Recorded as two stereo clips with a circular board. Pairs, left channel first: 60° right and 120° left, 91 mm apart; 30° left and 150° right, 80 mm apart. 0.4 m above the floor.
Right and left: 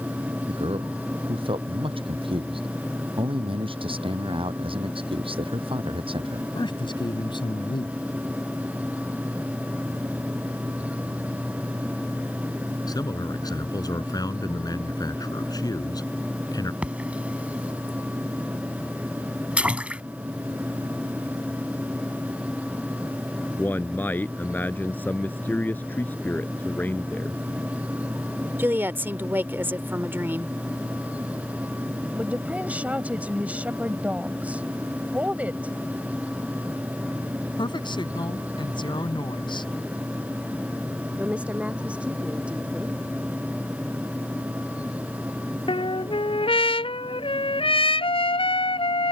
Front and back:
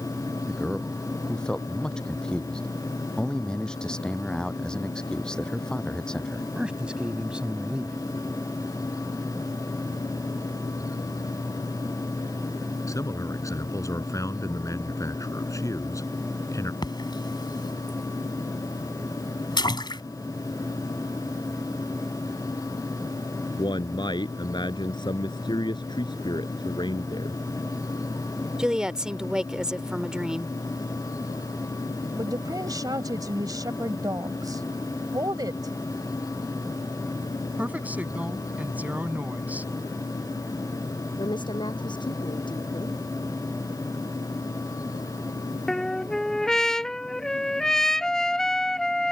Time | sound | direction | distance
0.5 | a man speaking | 110° left | ?
6.5 | a man speaking | 75° right | ?
12.9 | a man speaking | 15° right | ?
16.8 | a splash | 45° left | ?
23.6 | a man speaking | 10° left | ?
28.6 | a woman speaking | 140° left | ?
32.2 | a woman speaking | 170° right | ?
37.6 | a woman speaking | 80° right | ?
41.2 | a woman speaking | 45° left | ?
45.7 | a trumpet | 55° right | ?